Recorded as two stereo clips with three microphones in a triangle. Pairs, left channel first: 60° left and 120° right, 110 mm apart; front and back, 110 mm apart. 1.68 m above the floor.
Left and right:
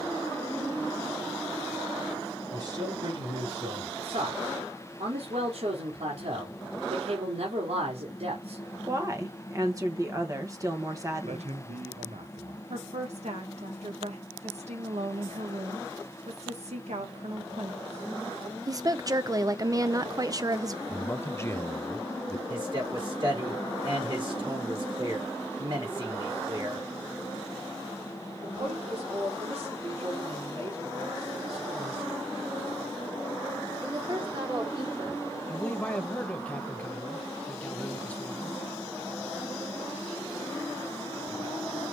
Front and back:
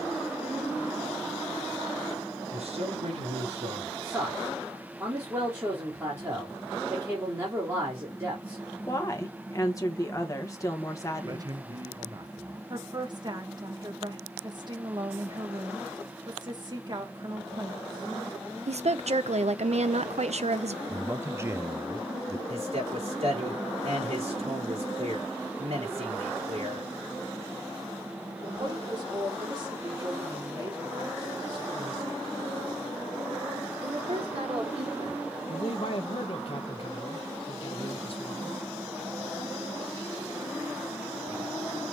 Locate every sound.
2.5 s a man speaking: 170° right, 4.5 m
4.0 s a man speaking: 115° right, 3.5 m
8.9 s a woman speaking: 60° right, 1.8 m
11.2 s a man speaking: 125° right, 1.1 m
12.7 s a woman speaking: 130° right, 2.5 m
18.7 s a woman speaking: 175° right, 0.7 m
20.9 s a man speaking: 120° left, 0.7 m
22.5 s a man speaking: 160° right, 4 m
28.4 s a woman speaking: 135° right, 4 m
33.8 s a woman speaking: 155° right, 4 m
35.5 s a man speaking: 15° right, 1.1 m